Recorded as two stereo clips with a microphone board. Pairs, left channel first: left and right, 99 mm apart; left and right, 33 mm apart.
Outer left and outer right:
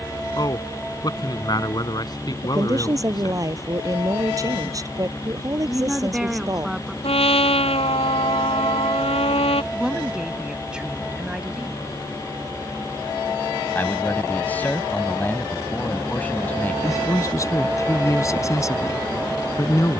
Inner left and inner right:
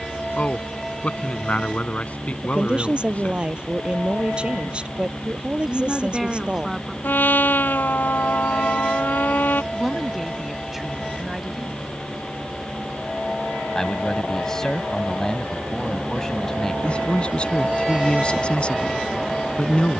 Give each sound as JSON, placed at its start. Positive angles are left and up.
{"t": 0.4, "sound": "a man speaking", "side_deg": 45}
{"t": 2.4, "sound": "a woman speaking", "side_deg": -35}
{"t": 5.7, "sound": "a woman speaking", "side_deg": -5}
{"t": 7.0, "sound": "a trumpet", "side_deg": 85}
{"t": 9.7, "sound": "a woman speaking", "side_deg": -10}
{"t": 13.8, "sound": "a man speaking", "side_deg": 20}
{"t": 16.8, "sound": "a man speaking", "side_deg": 35}